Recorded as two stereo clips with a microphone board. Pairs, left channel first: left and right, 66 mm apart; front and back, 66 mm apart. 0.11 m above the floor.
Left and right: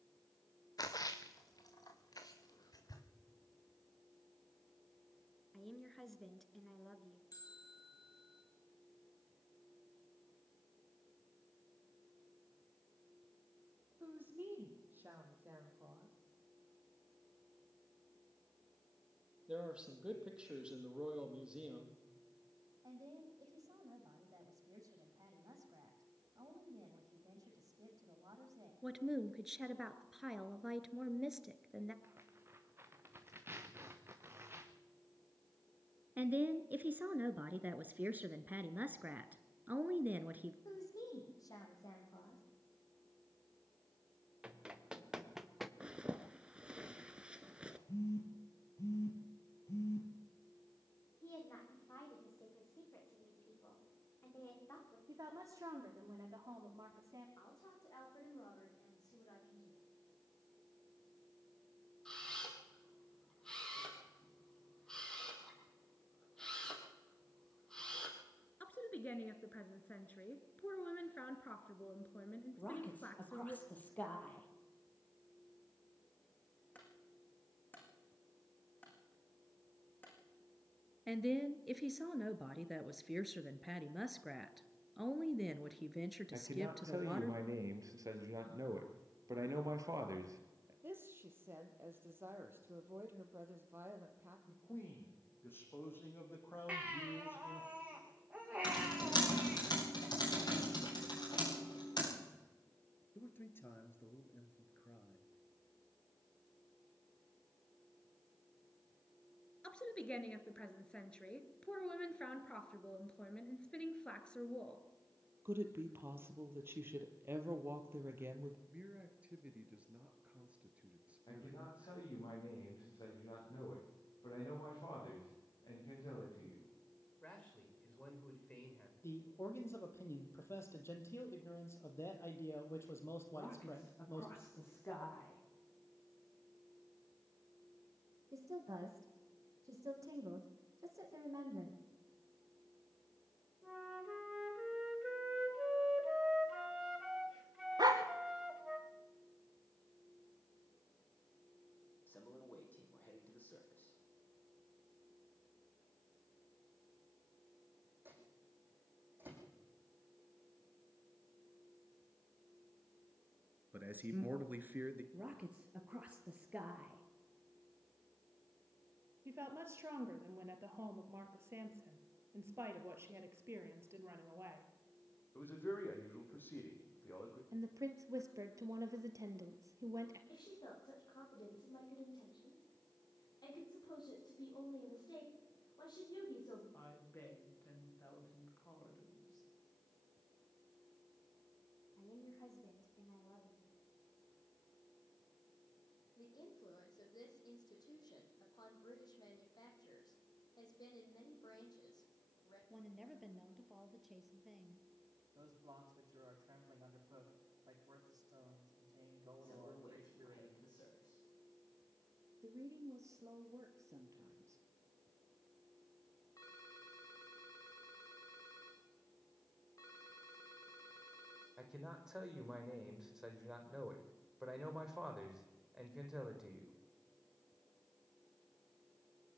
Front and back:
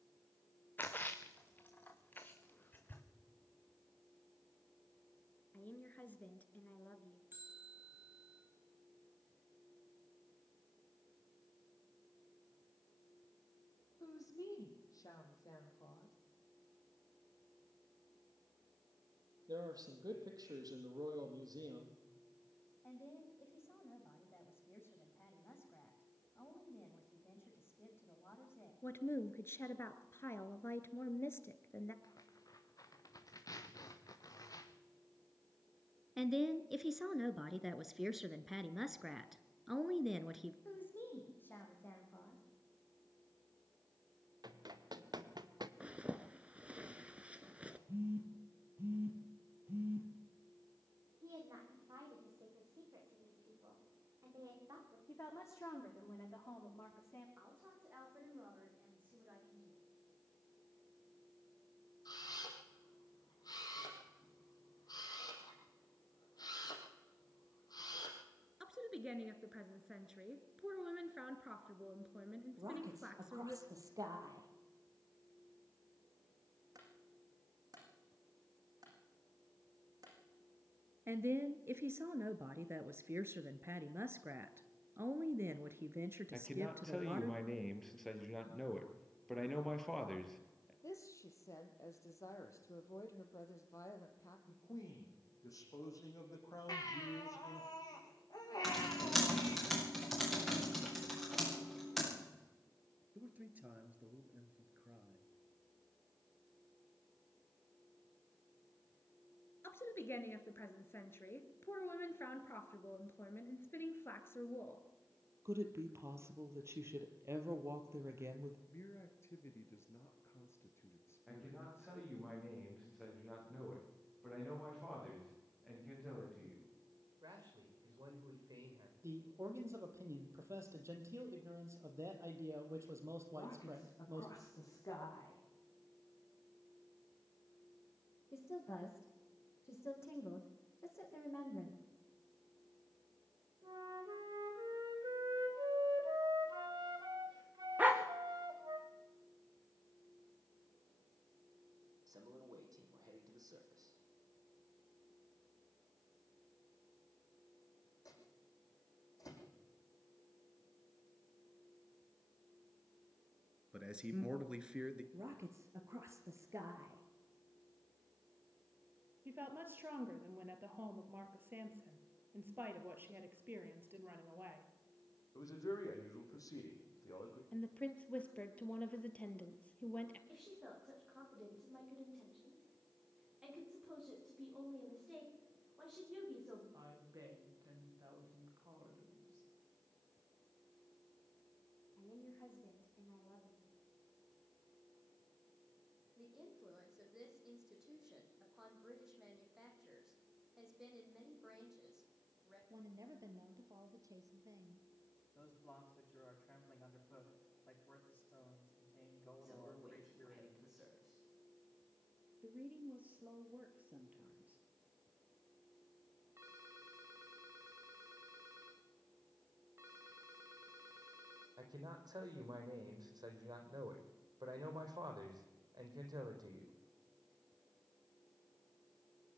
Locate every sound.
0.8 s a splash: 60° left, 2 m
5.5 s a woman speaking: 10° left, 1.4 m
7.3 s a bell: 120° left, 4 m
14.0 s a woman speaking: 30° right, 4.5 m
19.5 s a man speaking: 165° right, 3.5 m
22.8 s a woman speaking: 55° right, 5.5 m
28.8 s a woman speaking: 10° right, 1.3 m
32.0 s tearing paper: 35° right, 2 m
36.2 s a woman speaking: 100° right, 1.1 m
40.6 s a woman speaking: 60° left, 5 m
44.4 s running footsteps: 165° right, 2.5 m; by 45.7 s straight behind, 1.3 m
45.8 s a zipper: 140° right, 1.1 m
47.9 s a phone buzzing: 125° left, 3 m
51.2 s a woman speaking: 140° left, 8.5 m
55.1 s a woman speaking: 50° right, 5 m
57.4 s a woman speaking: 115° left, 8.5 m
62.0 s a camera shutter: 10° left, 5 m
68.6 s a woman speaking: 115° left, 1.3 m
72.6 s a woman speaking: 155° left, 3.5 m
76.8 s a clunk: 155° left, 6.5 m
81.1 s a woman speaking: straight behind, 1.3 m
86.3 s a man speaking: 85° right, 2.5 m
90.8 s a woman speaking: 35° right, 2.5 m
94.5 s a man speaking: 30° left, 5.5 m
96.7 s a baby crying: 20° right, 5 m
98.6 s typing on a keyboard: 90° left, 8.5 m
103.2 s a man speaking: 125° left, 2 m
109.6 s a woman speaking: 20° left, 2 m
115.5 s a woman speaking: 140° right, 2 m
118.7 s a man speaking: 25° right, 2.0 m
121.3 s a man speaking: 100° left, 9 m
127.2 s a man speaking: 160° left, 6.5 m
129.0 s a man speaking: 135° left, 3 m
133.3 s a woman speaking: 35° left, 5.5 m
138.3 s a woman speaking: 50° right, 4.5 m
143.6 s a flute: 170° right, 4 m
147.8 s a dog barking: 110° right, 3 m
152.1 s a man speaking: 155° left, 5 m
158.1 s a microwave: 30° right, 5 m
163.7 s a man speaking: 120° right, 1.6 m
165.1 s a woman speaking: 155° right, 1.9 m
169.2 s a woman speaking: 130° right, 2.5 m
175.3 s a man speaking: 30° left, 4.5 m
177.5 s a woman speaking: 65° right, 2 m
180.3 s a woman speaking: 105° left, 9 m
186.7 s a woman speaking: 140° left, 8.5 m
192.0 s a woman speaking: 60° left, 7 m
196.2 s a woman speaking: 100° left, 5.5 m
202.7 s a woman speaking: 175° right, 2 m
205.3 s a man speaking: 65° right, 5.5 m
209.4 s a man speaking: 95° left, 7 m
212.4 s a woman speaking: 120° right, 2.0 m
216.4 s a ringtone: 125° left, 3.5 m
221.6 s a man speaking: 175° right, 4 m